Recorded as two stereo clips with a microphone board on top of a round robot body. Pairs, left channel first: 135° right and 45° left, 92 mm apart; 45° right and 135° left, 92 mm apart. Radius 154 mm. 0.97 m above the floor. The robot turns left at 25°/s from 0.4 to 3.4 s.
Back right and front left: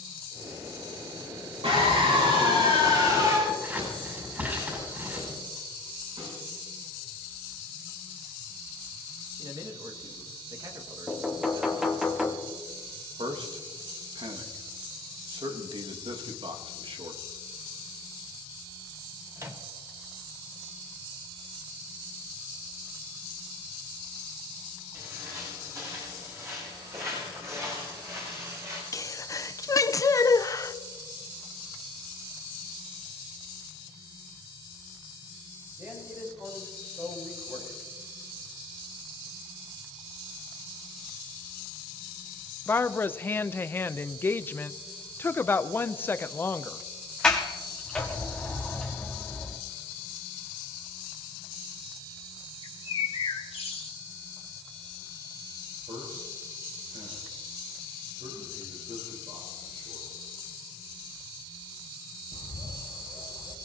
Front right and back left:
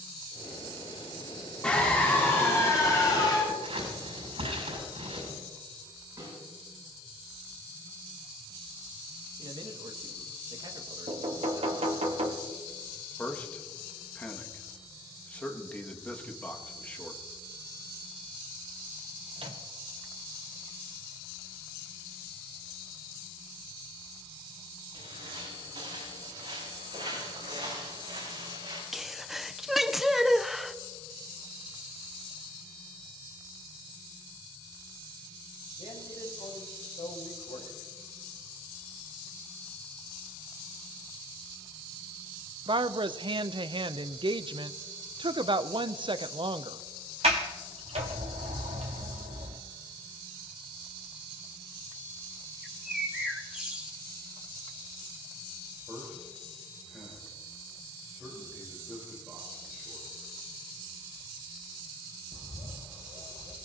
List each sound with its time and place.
1.6 s a scream: 35° left, 5 m; by 3.4 s 10° right, 5 m
3.5 s scissors: 115° left, 7 m
6.2 s a snare drum: 75° left, 8.5 m
9.4 s a man speaking: 95° left, 2.0 m
11.1 s knocking: 130° left, 1.4 m
13.2 s a man speaking: 30° left, 1.8 m
19.4 s a microwave: 110° left, 1.2 m
24.9 s footsteps: 100° left, 7 m; by 28.8 s 95° left, 5 m
28.9 s a sneeze: 140° right, 0.8 m
35.8 s a man speaking: 20° right, 6 m
42.7 s a woman speaking: 160° left, 0.6 m
47.2 s a sliding door: 145° left, 0.5 m
52.6 s a bird: 145° right, 2 m
55.9 s a man speaking: 55° left, 4 m
62.3 s a bird: straight ahead, 6 m